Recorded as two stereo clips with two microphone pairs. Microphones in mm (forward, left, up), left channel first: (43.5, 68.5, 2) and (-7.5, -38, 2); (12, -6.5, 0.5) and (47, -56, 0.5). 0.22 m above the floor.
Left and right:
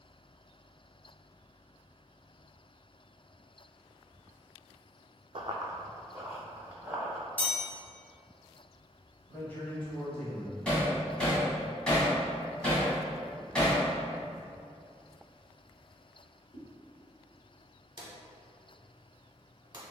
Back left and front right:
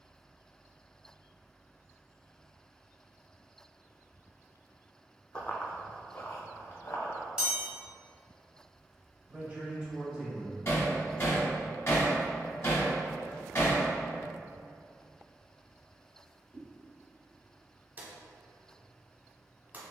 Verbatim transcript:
Journey towards England.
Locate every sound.
5.3 s running footsteps: 160° right, 0.5 m; by 7.3 s 165° left, 1.7 m
7.4 s a chime: 5° left, 1.4 m
9.3 s a man speaking: straight ahead, 1.8 m
10.7 s hammering: 140° left, 1.3 m
16.5 s a whoosh: 40° right, 1.4 m
18.0 s a drawer: 90° right, 0.9 m